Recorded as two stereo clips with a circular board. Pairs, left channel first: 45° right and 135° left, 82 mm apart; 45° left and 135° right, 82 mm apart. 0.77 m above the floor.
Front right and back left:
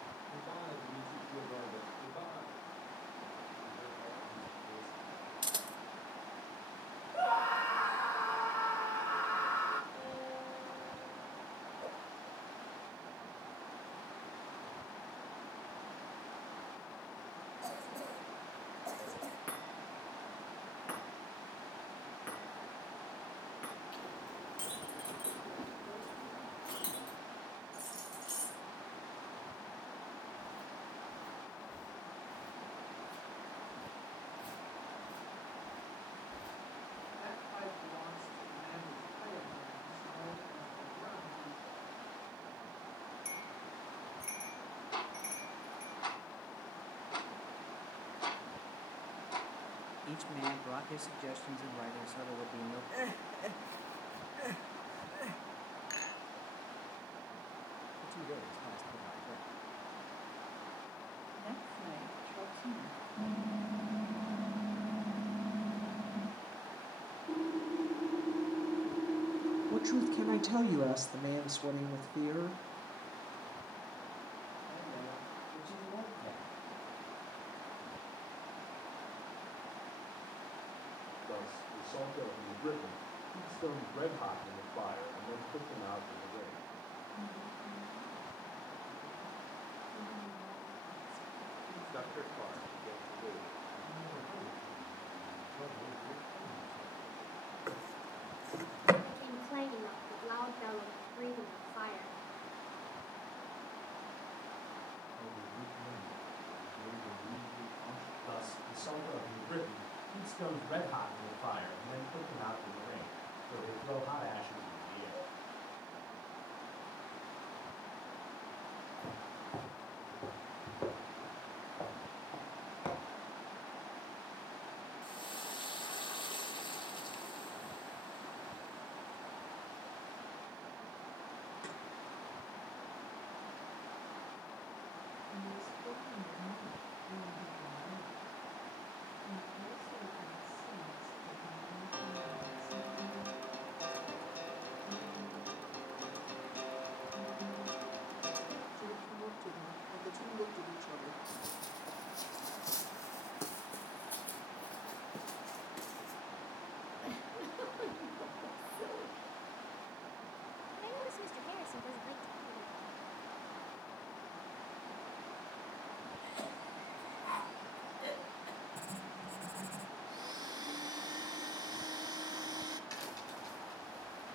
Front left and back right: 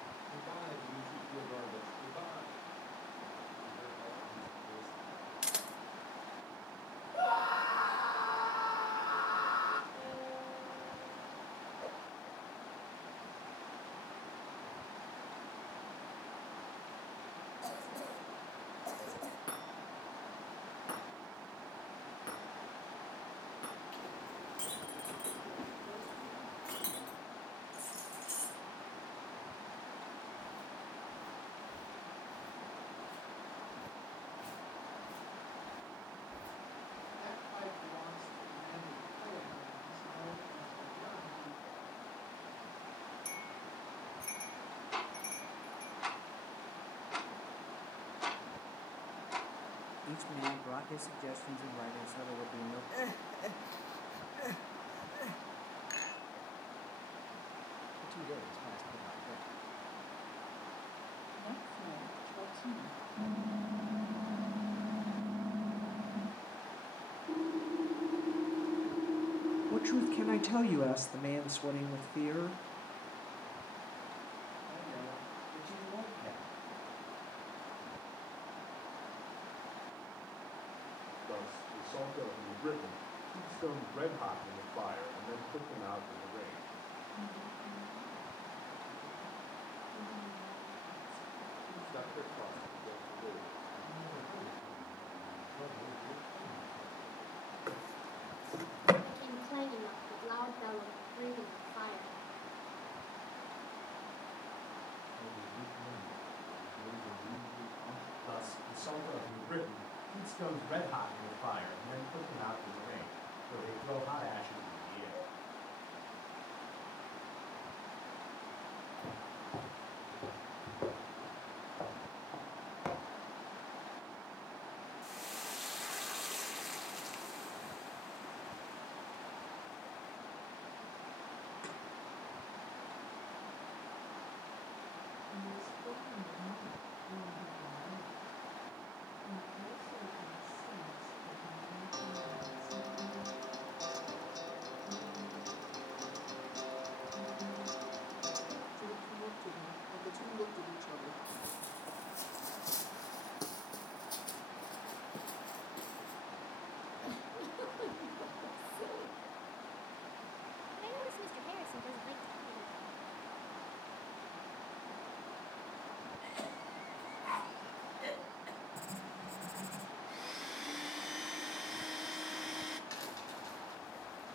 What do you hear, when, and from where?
0.3 s a man speaking: 25° right, 3.5 m; by 5.3 s 55° right, 6.5 m
5.4 s a camera shutter: 145° left, 1.2 m
7.1 s a scream: 10° left, 3 m
9.9 s a violin: 40° right, 7 m
11.8 s a whoosh: 120° left, 1.4 m
17.6 s a cough: 90° left, 1.7 m
19.5 s a chime: 15° left, 6.5 m
23.9 s a clink: 30° right, 8 m
27.7 s keys jangling: 15° right, 5.5 m
30.4 s footsteps: 20° left, 6.5 m; by 37.1 s 70° right, 6 m
37.2 s a woman speaking: 10° left, 6.5 m
43.2 s a bell: 75° left, 3 m
44.9 s ticking: 45° right, 2 m
50.1 s a man speaking: 60° left, 1.0 m
52.9 s crying: 85° left, 0.7 m
55.9 s a rattle: straight ahead, 0.7 m
58.0 s a man speaking: 25° right, 0.8 m
61.4 s a woman speaking: 65° left, 1.3 m
63.2 s typing on a keyboard: 135° right, 1.1 m
69.7 s a woman speaking: 110° left, 0.9 m
74.7 s a man speaking: 55° right, 4 m
81.3 s a man speaking: 60° right, 2 m
87.1 s a woman speaking: 50° left, 6 m
91.9 s a man speaking: 45° left, 2 m
93.8 s a man speaking: 5° left, 6 m
97.7 s a drawer: 175° right, 1.0 m
99.0 s a woman speaking: 10° left, 2.5 m
105.2 s a man speaking: 55° left, 4 m
108.3 s a man speaking: 20° right, 7 m
115.1 s a cowbell: 30° right, 7.5 m
119.0 s footsteps: 20° left, 5 m; by 123.0 s 45° right, 3 m
125.0 s frying: 45° right, 1.0 m
131.6 s chopping: 15° right, 7 m
135.3 s a woman speaking: 90° right, 2.5 m
141.9 s a guitar: 160° right, 0.8 m
148.8 s a woman speaking: 85° left, 2.0 m
151.2 s running footsteps: 25° right, 2 m; by 156.2 s 40° left, 2.5 m
157.0 s a giggle: 60° left, 2 m
160.8 s a woman speaking: 85° right, 0.6 m
166.2 s a cough: 35° right, 7.5 m
168.8 s writing: 175° right, 0.6 m
170.1 s a blender: 140° left, 1.1 m
172.9 s a crack: 5° right, 4 m